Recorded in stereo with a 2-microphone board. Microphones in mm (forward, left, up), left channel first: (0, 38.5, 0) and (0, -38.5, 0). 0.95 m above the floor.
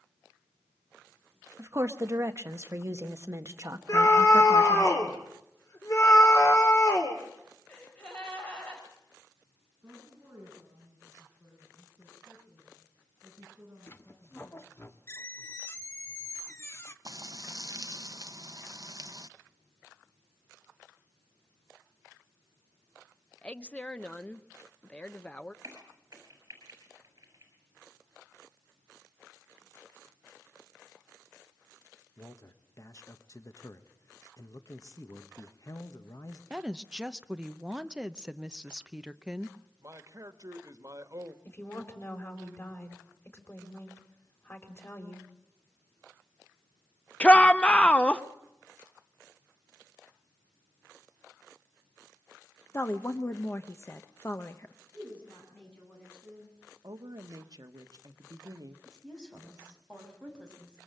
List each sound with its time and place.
1.6 s a woman speaking: 35° right (ahead or behind), 1.3 m
3.9 s a scream: 45° left (ahead or behind), 2.5 m
7.7 s a gasp: 15° left (ahead or behind), 5 m
9.8 s a woman speaking: 15° right (ahead or behind), 9 m
13.9 s a squeak: 35° left (ahead or behind), 0.9 m
17.1 s frying: 50° right (ahead or behind), 0.7 m
23.4 s a woman speaking: 15° left (ahead or behind), 0.8 m
25.6 s a crack: 45° right (ahead or behind), 7.5 m
32.2 s a man speaking: 45° left (ahead or behind), 1.3 m
36.5 s a woman speaking: 10° right (ahead or behind), 0.7 m
39.8 s a man speaking: 45° right (ahead or behind), 1.3 m
41.5 s a woman speaking: 35° left (ahead or behind), 4.5 m
47.2 s a shout: 15° left (ahead or behind), 1.0 m
52.7 s a woman speaking: 30° left (ahead or behind), 0.8 m
54.9 s a woman speaking: 15° left (ahead or behind), 9.5 m
56.8 s a woman speaking: 55° right (ahead or behind), 1.4 m
58.9 s a woman speaking: 10° left (ahead or behind), 6 m